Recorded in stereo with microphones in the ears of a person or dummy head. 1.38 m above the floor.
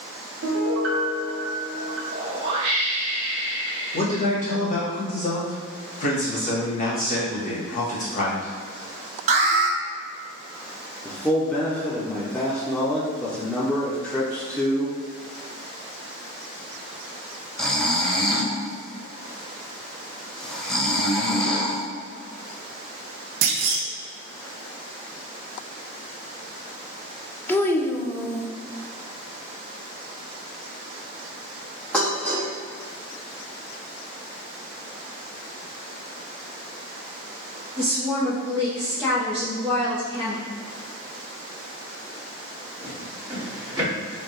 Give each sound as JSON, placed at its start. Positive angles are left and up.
{"t": 0.4, "sound": "a piano", "side_deg": -70, "distance_m": 0.7}
{"t": 2.1, "sound": "a whoosh", "side_deg": -40, "distance_m": 1.9}
{"t": 3.9, "sound": "a man speaking", "side_deg": 50, "distance_m": 1.3}
{"t": 9.3, "sound": "an alarm", "side_deg": -40, "distance_m": 0.9}
{"t": 11.1, "sound": "a man speaking", "side_deg": 5, "distance_m": 0.5}
{"t": 17.6, "sound": "snoring", "side_deg": 0, "distance_m": 0.5}
{"t": 23.4, "sound": "a clunk", "side_deg": -60, "distance_m": 0.7}
{"t": 27.5, "sound": "a child speaking", "side_deg": 10, "distance_m": 0.5}
{"t": 31.9, "sound": "dishes clattering", "side_deg": 15, "distance_m": 1.3}
{"t": 37.8, "sound": "a woman speaking", "side_deg": 0, "distance_m": 1.1}
{"t": 42.8, "sound": "a drawer", "side_deg": -15, "distance_m": 2.0}